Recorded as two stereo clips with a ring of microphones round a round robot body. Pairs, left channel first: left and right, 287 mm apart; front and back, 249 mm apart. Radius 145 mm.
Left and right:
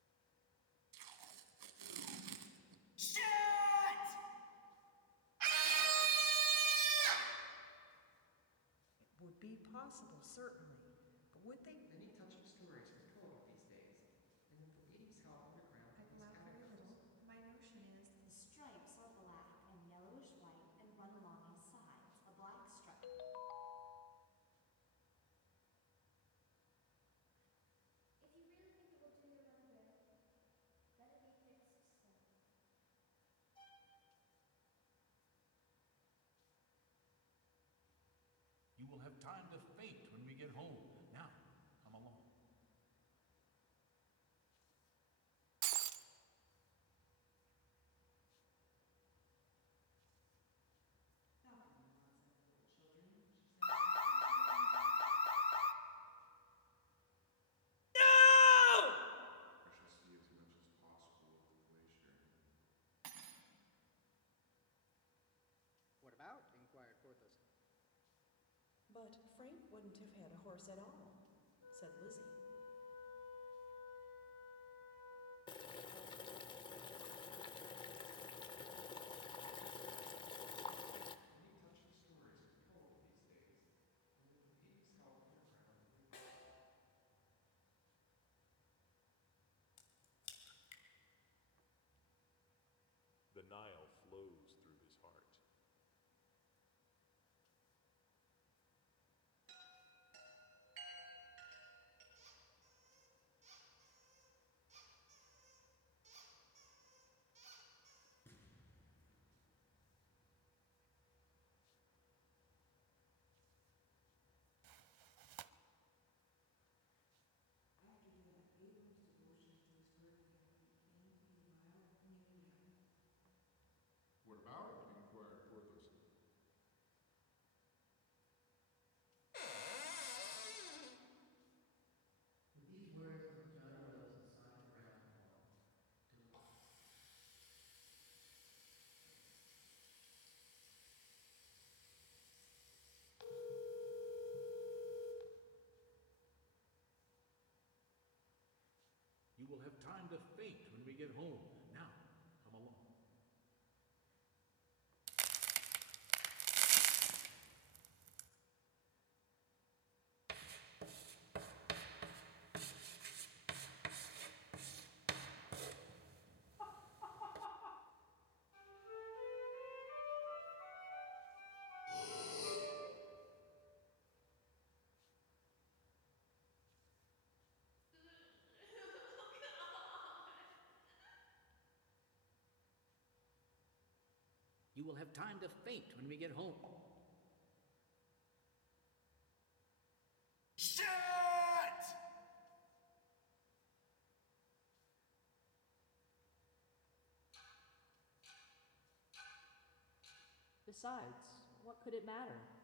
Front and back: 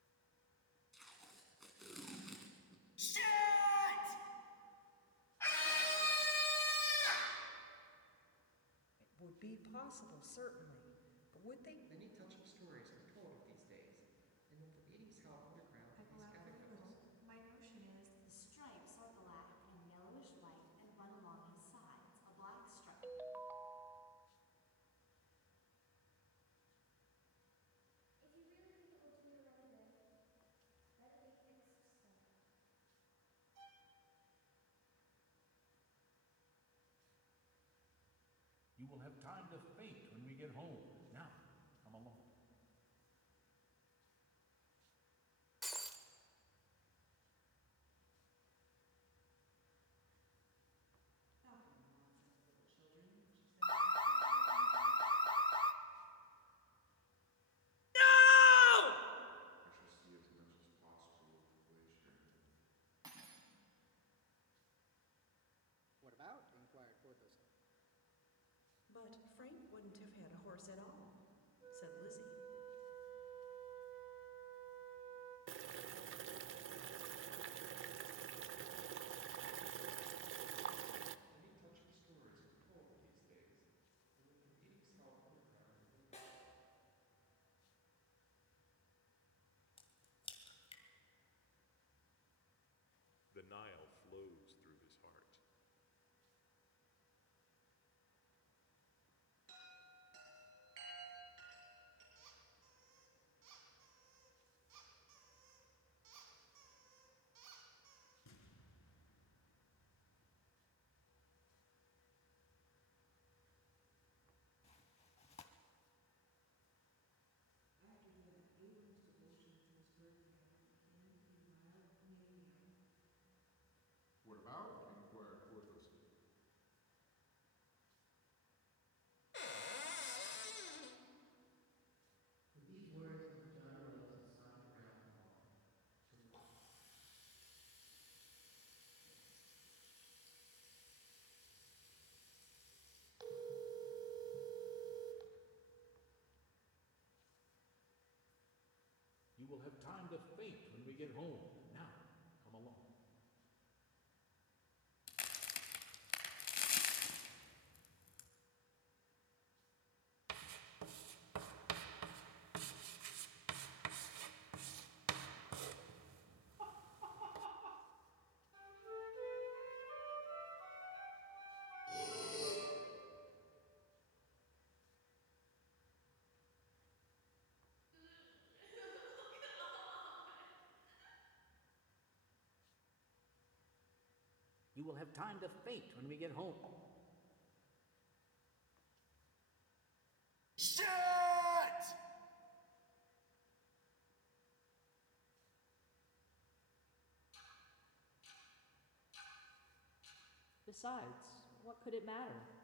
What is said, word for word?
Would be possible, certainly, but would they? Many touching stories are told of these days, and if the readings held underground in these catacombs. My notion is the stripes are black and yellowish white and run along his sides, a black stripe. If you really think it will do your own good, let it be fixed soon. You will have time to faint when we get home. Now, come along. What about? Inquired Porthos. But Frank wouldn't have had a horse at all, said Lizzie. Many touching stories are told these days, and with the meetings held underground. The Nile flows through his heart. What about? Inquired Porthos. With these words, John rose and sought the ground to walk. You will have time to faint when we get home. Now, come along. You will have time to faint when we get home. Shit! Besides, what could it matter?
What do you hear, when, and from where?
0.9 s tape being pulled: 90° right, 1.3 m
3.0 s a shout: 40° left, 3 m
5.4 s a scream: 80° right, 3.5 m
9.0 s a woman speaking: 50° left, 1.9 m
11.9 s a man speaking: 135° left, 6 m
15.9 s a woman speaking: 145° right, 3.5 m
18.2 s a woman speaking: 25° left, 4.5 m
23.0 s a ringtone: 100° left, 0.9 m
28.2 s a woman speaking: 155° right, 7.5 m
33.5 s a violin: 165° left, 4 m
38.8 s a man speaking: 95° right, 2 m
45.6 s breaking glass: 90° right, 0.6 m
51.4 s a woman speaking: 145° left, 4.5 m
53.6 s an alarm: 45° left, 0.9 m
58.0 s a scream: 25° left, 1.2 m
59.6 s a man speaking: 135° right, 6 m
63.0 s cutlery clinking: 100° right, 2.5 m
66.0 s a man speaking: 170° left, 1.0 m
68.9 s a woman speaking: 20° left, 2 m
71.6 s a flute: 110° left, 4 m
75.5 s boiling: 160° left, 0.8 m
81.3 s a man speaking: 125° left, 10 m
86.1 s a snare drum: 65° left, 5 m
89.8 s a crack: 70° left, 2 m
93.3 s a man speaking: 25° left, 1.1 m
99.5 s a chime: 135° right, 6 m
102.2 s a squeak: 155° right, 3.5 m
108.2 s an explosion: 5° left, 2 m
114.6 s tearing paper: 70° right, 0.6 m
117.8 s a woman speaking: 140° left, 6 m
124.2 s a man speaking: 75° left, 4.5 m
129.3 s a cupboard door: 35° left, 1.4 m
132.5 s a man speaking: 130° right, 8 m
136.3 s a running tap: 65° left, 6.5 m
143.2 s a phone ringing: 105° left, 2.5 m
149.4 s a man speaking: 60° right, 1.2 m
155.1 s a crack: 65° right, 0.8 m
160.3 s writing: 150° right, 0.7 m
166.6 s laughter: 165° left, 1.1 m
168.5 s a flute: 110° left, 5.5 m
171.9 s breathing: 60° left, 5 m
177.9 s crying: 175° left, 8 m
184.8 s a man speaking: 105° right, 0.9 m
186.6 s a pop: 150° right, 3 m
190.6 s a shout: 110° left, 1.5 m
197.3 s ticking: 35° left, 7 m
200.7 s a woman speaking: 40° left, 0.8 m